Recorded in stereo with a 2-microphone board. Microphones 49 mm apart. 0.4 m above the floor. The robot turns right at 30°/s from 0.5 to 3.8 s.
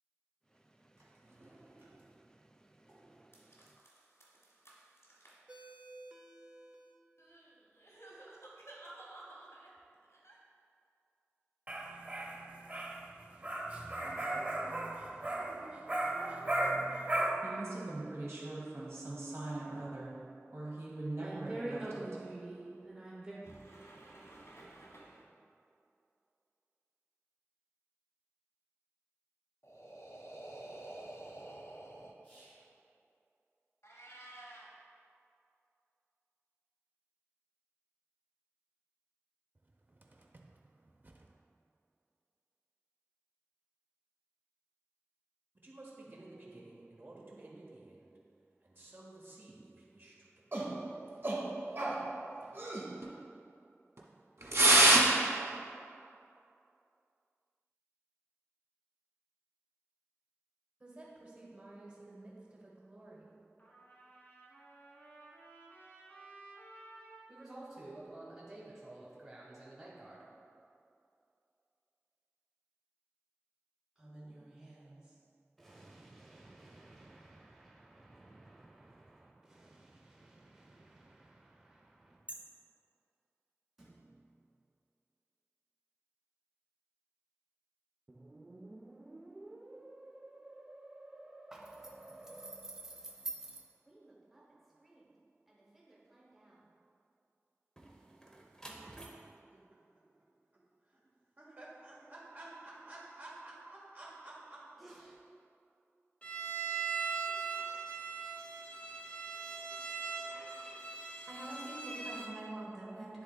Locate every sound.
1.0 s a drawer: 75° right, 1.4 m; by 3.2 s 5° right, 1.4 m
3.3 s frying: 50° left (ahead or behind), 1.4 m; by 5.3 s 60° left (ahead or behind), 1.4 m
5.5 s a ringtone: 25° right (ahead or behind), 0.5 m
7.2 s crying: 65° left (ahead or behind), 1.2 m
11.7 s a dog barking: 25° right (ahead or behind), 0.6 m
17.4 s a woman speaking: 65° right (ahead or behind), 1.9 m
21.2 s a woman speaking: 15° right (ahead or behind), 0.8 m
23.4 s a sliding door: 70° left (ahead or behind), 1.2 m
29.6 s breathing: 80° left, 0.7 m
32.2 s whispering: 25° left (ahead or behind), 2 m
33.8 s a cat meowing: 70° left (ahead or behind), 0.8 m
39.5 s a cupboard door: 40° right (ahead or behind), 0.6 m
45.5 s a man speaking: 45° right (ahead or behind), 1.3 m
50.5 s a shout: 50° right (ahead or behind), 1.3 m
53.0 s a splash: 60° right (ahead or behind), 1.1 m
60.8 s a woman speaking: 30° right (ahead or behind), 1.5 m
63.6 s a trumpet: 35° left (ahead or behind), 1.2 m
67.3 s a man speaking: 15° right (ahead or behind), 1.3 m
74.0 s a woman speaking: 10° right (ahead or behind), 2.5 m
75.6 s an explosion: centre (ahead or behind), 1.0 m
79.4 s an explosion: 15° right (ahead or behind), 0.8 m
82.3 s hammering: 30° right (ahead or behind), 0.7 m
83.8 s a thud: 5° right (ahead or behind), 2 m
88.1 s a whoosh: 20° right (ahead or behind), 0.7 m
91.5 s a zipper: 15° right (ahead or behind), 0.7 m
93.7 s a woman speaking: 5° right (ahead or behind), 1.4 m
97.8 s a door slam: 10° left (ahead or behind), 0.7 m
99.5 s laughter: 40° right (ahead or behind), 1.7 m
104.8 s a sneeze: centre (ahead or behind), 0.9 m
106.2 s a violin: 25° left (ahead or behind), 0.7 m
111.3 s a woman speaking: 10° right (ahead or behind), 1.9 m